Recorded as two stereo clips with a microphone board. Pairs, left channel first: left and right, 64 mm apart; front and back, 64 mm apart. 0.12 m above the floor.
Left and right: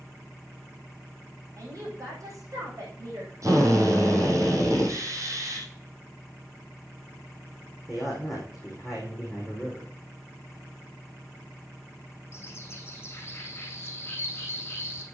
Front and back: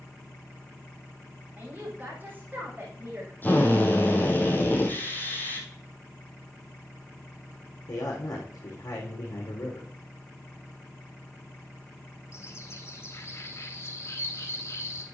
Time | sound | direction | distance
1.6 | a woman speaking | 120° right | 8 m
3.4 | a drill | 60° right | 4.5 m
7.9 | a man speaking | 5° right | 5 m
12.3 | a bird | 40° left | 3 m